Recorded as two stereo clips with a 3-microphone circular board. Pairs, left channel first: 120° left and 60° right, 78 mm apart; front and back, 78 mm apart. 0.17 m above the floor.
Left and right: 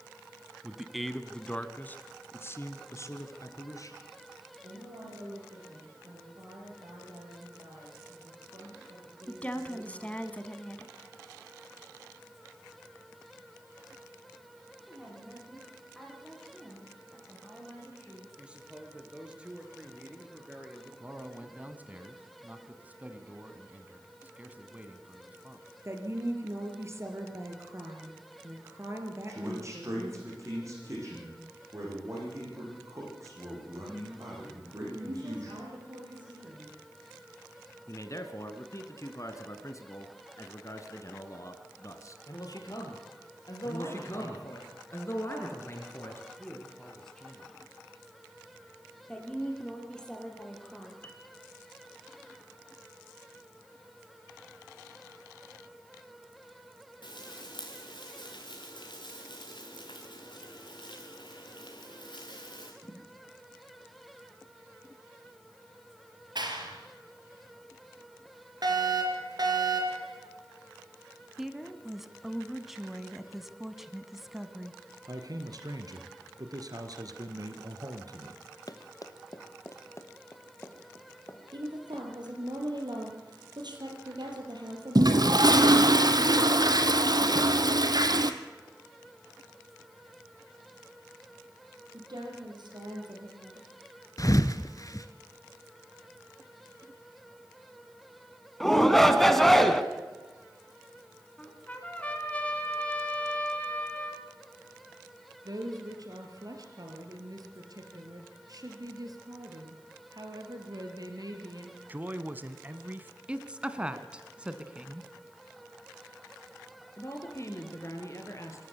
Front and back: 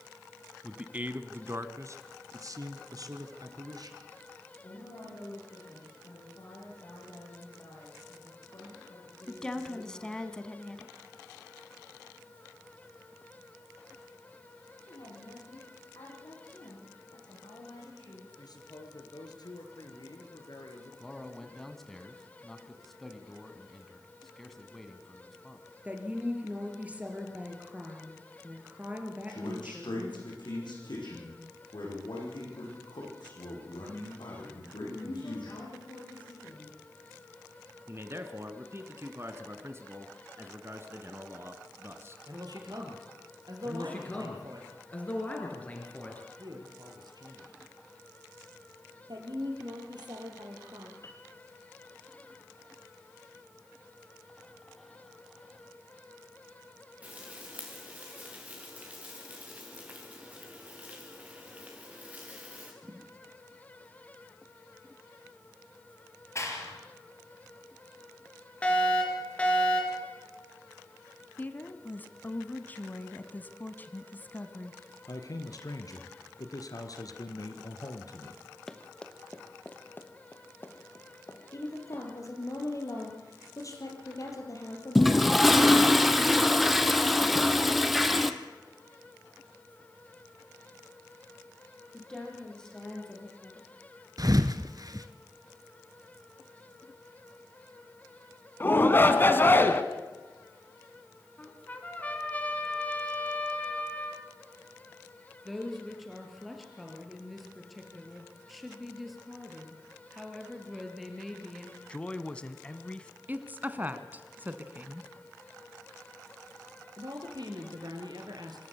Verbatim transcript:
With the aid of the darkness, it seemed a sort of apparition. You don't understand, said Henrietta. You suppose that those two or three meetings were very... Laura went downstairs, knocked at the study door, and entered, scarcely waiting for a response. That union can only be severed by a crime, and a crime of that nature... She went straight to the King's kitchen, where the white-aproned cooks were running about in great confusion. You may therefore repeat the two parts of our principle as regards the general law thus. When will she come? As though when will she come? As though I were to blame for it. That union can only be severed by a crime. Peter was overjoyed at this fortunate discovery. I came a stranger, but this house has been made a home to me. Even the thought was abnormally low, which prevented the house from... You don't understand the difference. ¡Unos de sol! Those which are flesh-colored in this particular should be discarded, however good they may be. Joy was in every... It's a fact, said the king. Of all the payments around the ever asked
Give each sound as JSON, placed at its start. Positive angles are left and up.
{"t": 0.6, "sound": "a man speaking", "azimuth_deg": -120, "distance_m": 1.0}
{"t": 4.6, "sound": "a woman speaking", "azimuth_deg": -35, "distance_m": 9.5}
{"t": 9.3, "sound": "a woman speaking", "azimuth_deg": 70, "distance_m": 1.4}
{"t": 14.8, "sound": "a woman speaking", "azimuth_deg": 20, "distance_m": 9.0}
{"t": 18.4, "sound": "a man speaking", "azimuth_deg": 15, "distance_m": 3.5}
{"t": 21.0, "sound": "a man speaking", "azimuth_deg": -80, "distance_m": 1.7}
{"t": 25.9, "sound": "a woman speaking", "azimuth_deg": -110, "distance_m": 3.0}
{"t": 29.3, "sound": "a man speaking", "azimuth_deg": -10, "distance_m": 9.0}
{"t": 34.8, "sound": "a woman speaking", "azimuth_deg": -30, "distance_m": 7.5}
{"t": 37.9, "sound": "a man speaking", "azimuth_deg": 140, "distance_m": 1.4}
{"t": 42.3, "sound": "a man speaking", "azimuth_deg": 150, "distance_m": 4.0}
{"t": 43.6, "sound": "a man speaking", "azimuth_deg": 70, "distance_m": 3.0}
{"t": 46.4, "sound": "a man speaking", "azimuth_deg": -160, "distance_m": 3.5}
{"t": 49.1, "sound": "a woman speaking", "azimuth_deg": -160, "distance_m": 4.0}
{"t": 51.0, "sound": "a piano", "azimuth_deg": 50, "distance_m": 2.0}
{"t": 57.0, "sound": "frying", "azimuth_deg": 110, "distance_m": 3.5}
{"t": 62.8, "sound": "a thud", "azimuth_deg": 140, "distance_m": 4.5}
{"t": 66.3, "sound": "a clap", "azimuth_deg": -50, "distance_m": 3.0}
{"t": 68.6, "sound": "a fire alarm", "azimuth_deg": -70, "distance_m": 4.0}
{"t": 71.4, "sound": "a woman speaking", "azimuth_deg": 20, "distance_m": 1.2}
{"t": 75.1, "sound": "a man speaking", "azimuth_deg": -30, "distance_m": 2.0}
{"t": 78.7, "sound": "running footsteps", "azimuth_deg": 85, "distance_m": 1.2}
{"t": 81.5, "sound": "a woman speaking", "azimuth_deg": -45, "distance_m": 4.5}
{"t": 85.0, "sound": "a toilet flushing", "azimuth_deg": -90, "distance_m": 1.2}
{"t": 91.9, "sound": "a woman speaking", "azimuth_deg": -80, "distance_m": 6.0}
{"t": 94.2, "sound": "a thud", "azimuth_deg": 155, "distance_m": 1.0}
{"t": 98.6, "sound": "a shout", "azimuth_deg": 35, "distance_m": 1.4}
{"t": 101.4, "sound": "a trumpet", "azimuth_deg": 60, "distance_m": 2.0}
{"t": 105.5, "sound": "a woman speaking", "azimuth_deg": -90, "distance_m": 3.0}
{"t": 111.9, "sound": "a man speaking", "azimuth_deg": -55, "distance_m": 1.0}
{"t": 113.3, "sound": "a woman speaking", "azimuth_deg": -130, "distance_m": 1.3}
{"t": 117.0, "sound": "a woman speaking", "azimuth_deg": 165, "distance_m": 3.5}